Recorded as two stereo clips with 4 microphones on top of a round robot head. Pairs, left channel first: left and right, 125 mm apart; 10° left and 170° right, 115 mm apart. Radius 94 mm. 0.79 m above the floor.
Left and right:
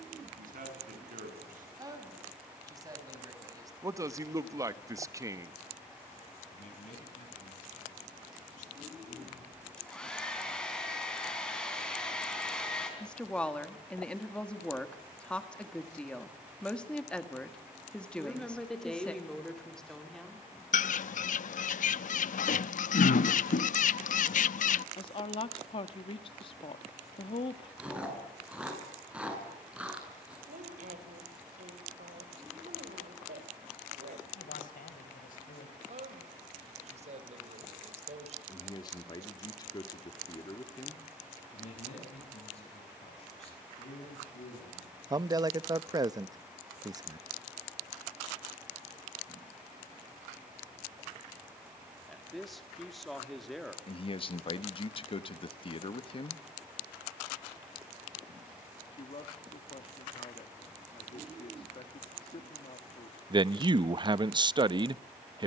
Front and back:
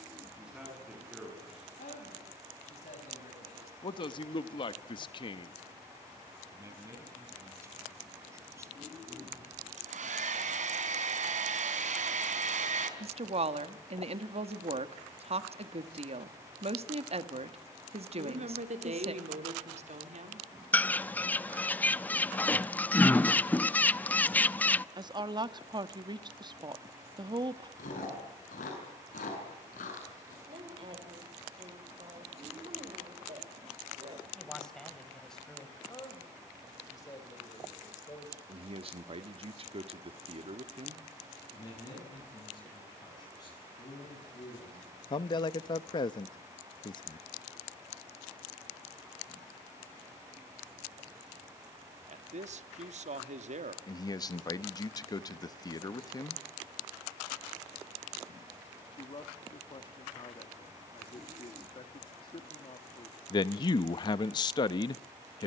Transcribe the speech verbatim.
What does he look like, this king? Mister Waller, in the intervals of work, talked a good deal, mostly of Edward, his doings. Remember the day we motored from Stonehill? As our lark's party reached the spot, the whole... I was standing, but it's true. She said maybe it was exposure. And he has invited you to go to the theater with him? Some delegates are present, he said. At this, he saw his error. And he has invited you to go to the theater with him? She rushed the question out at him, as if she expected to slip him off her. Then you haven't studied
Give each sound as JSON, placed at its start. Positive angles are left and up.
{"t": 0.4, "sound": "a man speaking", "azimuth_deg": -85, "distance_m": 9.5}
{"t": 1.8, "sound": "a man speaking", "azimuth_deg": -30, "distance_m": 6.0}
{"t": 3.8, "sound": "a man speaking", "azimuth_deg": -30, "distance_m": 1.3}
{"t": 6.5, "sound": "a man speaking", "azimuth_deg": 125, "distance_m": 6.0}
{"t": 9.8, "sound": "a hair dryer", "azimuth_deg": 175, "distance_m": 4.0}
{"t": 13.0, "sound": "a woman speaking", "azimuth_deg": 170, "distance_m": 1.8}
{"t": 18.1, "sound": "a woman speaking", "azimuth_deg": 175, "distance_m": 2.5}
{"t": 20.7, "sound": "a bird", "azimuth_deg": 85, "distance_m": 0.7}
{"t": 25.0, "sound": "a woman speaking", "azimuth_deg": 140, "distance_m": 1.2}
{"t": 27.8, "sound": "chewing", "azimuth_deg": -10, "distance_m": 8.0}
{"t": 30.5, "sound": "a woman speaking", "azimuth_deg": -120, "distance_m": 4.0}
{"t": 34.4, "sound": "a man speaking", "azimuth_deg": 95, "distance_m": 4.5}
{"t": 35.9, "sound": "a man speaking", "azimuth_deg": -60, "distance_m": 3.5}
{"t": 38.5, "sound": "a man speaking", "azimuth_deg": 155, "distance_m": 1.4}
{"t": 41.5, "sound": "a man speaking", "azimuth_deg": 65, "distance_m": 9.5}
{"t": 45.1, "sound": "a man speaking", "azimuth_deg": -35, "distance_m": 0.7}
{"t": 52.1, "sound": "a man speaking", "azimuth_deg": 180, "distance_m": 1.4}
{"t": 53.9, "sound": "a man speaking", "azimuth_deg": 55, "distance_m": 1.2}
{"t": 58.9, "sound": "a man speaking", "azimuth_deg": 50, "distance_m": 1.8}
{"t": 63.3, "sound": "a man speaking", "azimuth_deg": -40, "distance_m": 0.6}